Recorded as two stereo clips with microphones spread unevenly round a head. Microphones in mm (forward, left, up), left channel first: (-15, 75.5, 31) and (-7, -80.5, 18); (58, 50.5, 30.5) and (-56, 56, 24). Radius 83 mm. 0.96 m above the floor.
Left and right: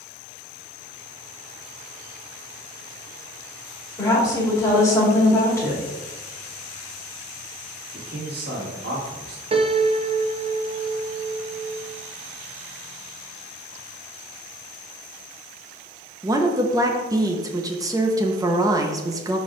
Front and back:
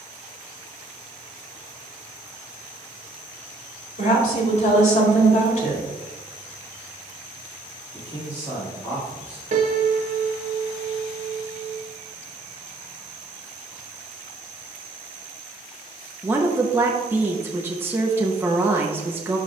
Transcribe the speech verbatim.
Perhaps he would tell us something about it. The king's son offers. One of the black beads which had served him for eyes was gone.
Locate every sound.
4.0 s a woman speaking: 20° left, 3 m
7.9 s a man speaking: 70° right, 2.0 m
9.5 s a piano: 145° right, 0.6 m
16.2 s a woman speaking: 130° right, 0.8 m